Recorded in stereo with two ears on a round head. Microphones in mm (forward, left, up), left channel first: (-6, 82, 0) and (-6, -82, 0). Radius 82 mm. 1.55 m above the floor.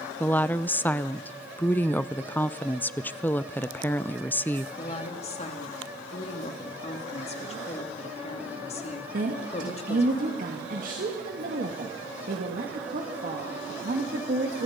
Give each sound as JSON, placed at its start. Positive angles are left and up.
{"t": 0.2, "sound": "a woman speaking", "side_deg": 10, "distance_m": 0.5}
{"t": 4.8, "sound": "a woman speaking", "side_deg": 35, "distance_m": 2.5}
{"t": 9.1, "sound": "a woman speaking", "side_deg": -50, "distance_m": 2.5}